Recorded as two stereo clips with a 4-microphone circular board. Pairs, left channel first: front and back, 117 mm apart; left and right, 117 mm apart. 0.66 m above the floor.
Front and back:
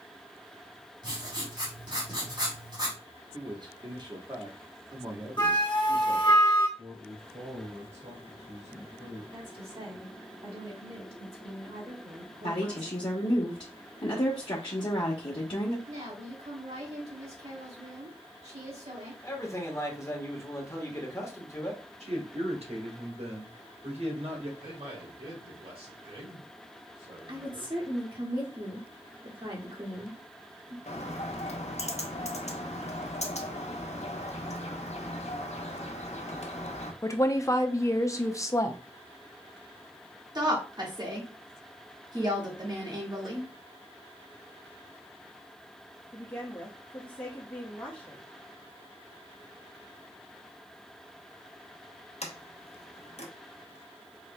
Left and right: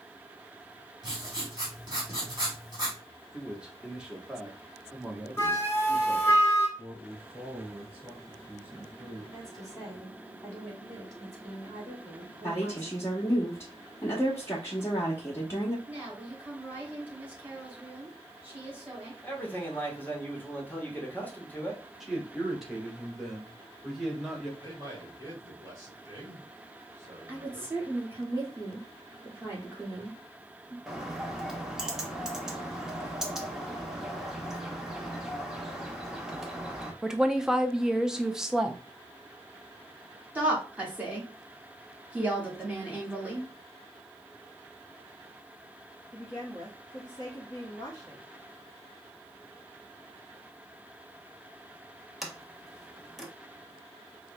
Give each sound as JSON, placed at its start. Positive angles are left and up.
{"t": 1.0, "sound": "writing", "azimuth_deg": -140, "distance_m": 2.5}
{"t": 3.3, "sound": "a man speaking", "azimuth_deg": -170, "distance_m": 1.1}
{"t": 5.4, "sound": "a flute", "azimuth_deg": 30, "distance_m": 1.0}
{"t": 6.8, "sound": "a man speaking", "azimuth_deg": -160, "distance_m": 2.5}
{"t": 9.3, "sound": "a woman speaking", "azimuth_deg": -145, "distance_m": 2.0}
{"t": 12.4, "sound": "a woman speaking", "azimuth_deg": 35, "distance_m": 0.9}
{"t": 15.9, "sound": "a woman speaking", "azimuth_deg": -165, "distance_m": 2.5}
{"t": 19.2, "sound": "a man speaking", "azimuth_deg": 30, "distance_m": 1.1}
{"t": 22.0, "sound": "a man speaking", "azimuth_deg": -175, "distance_m": 1.4}
{"t": 24.6, "sound": "a man speaking", "azimuth_deg": -150, "distance_m": 3.0}
{"t": 27.3, "sound": "a woman speaking", "azimuth_deg": -155, "distance_m": 1.8}
{"t": 30.9, "sound": "a bird", "azimuth_deg": -5, "distance_m": 0.7}
{"t": 37.0, "sound": "a woman speaking", "azimuth_deg": -10, "distance_m": 0.5}
{"t": 40.4, "sound": "a woman speaking", "azimuth_deg": -160, "distance_m": 1.4}
{"t": 46.1, "sound": "a woman speaking", "azimuth_deg": 70, "distance_m": 1.2}
{"t": 52.2, "sound": "a sliding door", "azimuth_deg": 0, "distance_m": 0.8}